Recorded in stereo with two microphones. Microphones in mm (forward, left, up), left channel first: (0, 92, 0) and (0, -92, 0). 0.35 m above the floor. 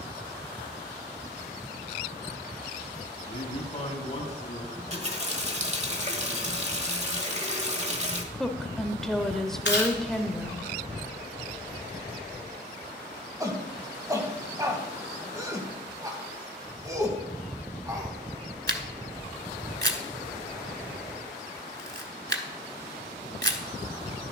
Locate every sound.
3.2 s a man speaking: 40° left (ahead or behind), 2.5 m; by 4.7 s 35° left (ahead or behind), 4 m
4.8 s a running tap: 35° right (ahead or behind), 1.1 m
8.3 s a woman speaking: centre (ahead or behind), 0.8 m
9.7 s chewing: 75° left (ahead or behind), 2.5 m
13.4 s a shout: 20° right (ahead or behind), 2 m
18.7 s a camera shutter: 70° right (ahead or behind), 1.0 m